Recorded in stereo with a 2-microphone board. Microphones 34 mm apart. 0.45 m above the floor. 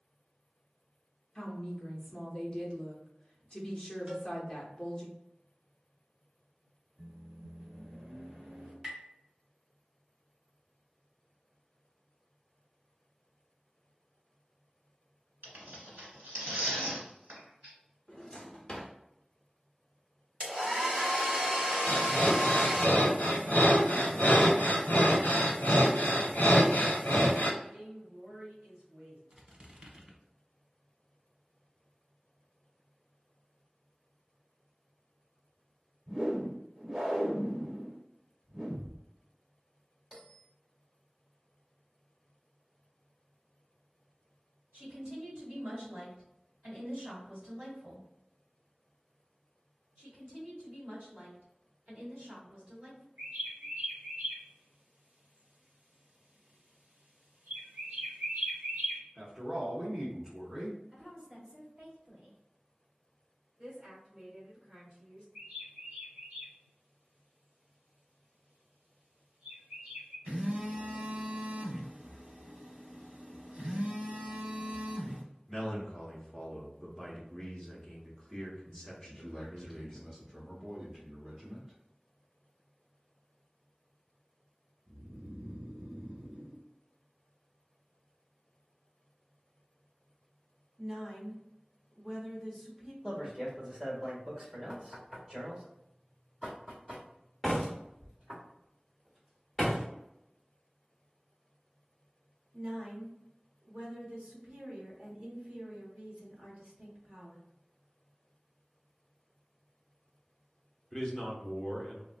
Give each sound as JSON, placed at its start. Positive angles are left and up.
{"t": 1.4, "sound": "a woman speaking", "side_deg": 25, "distance_m": 0.8}
{"t": 4.1, "sound": "a cowbell", "side_deg": -30, "distance_m": 1.5}
{"t": 7.0, "sound": "a microwave", "side_deg": -60, "distance_m": 1.5}
{"t": 8.8, "sound": "tapping", "side_deg": -15, "distance_m": 1.3}
{"t": 15.4, "sound": "tearing paper", "side_deg": -85, "distance_m": 1.6}
{"t": 18.1, "sound": "a drawer", "side_deg": 35, "distance_m": 0.6}
{"t": 20.4, "sound": "a hair dryer", "side_deg": -30, "distance_m": 1.1}
{"t": 21.9, "sound": "breathing", "side_deg": 80, "distance_m": 0.9}
{"t": 27.6, "sound": "a woman speaking", "side_deg": -55, "distance_m": 2.0}
{"t": 29.3, "sound": "a squeak", "side_deg": -40, "distance_m": 0.7}
{"t": 36.1, "sound": "a whoosh", "side_deg": -25, "distance_m": 0.6}
{"t": 40.1, "sound": "a bell", "side_deg": -10, "distance_m": 1.1}
{"t": 44.7, "sound": "a woman speaking", "side_deg": -55, "distance_m": 1.9}
{"t": 50.0, "sound": "a woman speaking", "side_deg": -45, "distance_m": 1.6}
{"t": 53.2, "sound": "a bird", "side_deg": -80, "distance_m": 1.0}
{"t": 59.2, "sound": "a man speaking", "side_deg": -20, "distance_m": 0.7}
{"t": 60.9, "sound": "a woman speaking", "side_deg": -35, "distance_m": 1.2}
{"t": 63.6, "sound": "a woman speaking", "side_deg": -35, "distance_m": 1.6}
{"t": 65.3, "sound": "a bird", "side_deg": -45, "distance_m": 0.9}
{"t": 70.3, "sound": "a phone buzzing", "side_deg": -45, "distance_m": 0.7}
{"t": 75.5, "sound": "a man speaking", "side_deg": 15, "distance_m": 0.7}
{"t": 79.0, "sound": "a man speaking", "side_deg": -10, "distance_m": 1.3}
{"t": 84.9, "sound": "snoring", "side_deg": -30, "distance_m": 1.3}
{"t": 90.8, "sound": "a woman speaking", "side_deg": -5, "distance_m": 0.8}
{"t": 93.0, "sound": "a man speaking", "side_deg": -30, "distance_m": 1.1}
{"t": 94.7, "sound": "knocking", "side_deg": -45, "distance_m": 1.4}
{"t": 97.4, "sound": "a door slam", "side_deg": 5, "distance_m": 1.0}
{"t": 102.5, "sound": "a woman speaking", "side_deg": -40, "distance_m": 0.9}
{"t": 110.9, "sound": "a man speaking", "side_deg": 25, "distance_m": 0.7}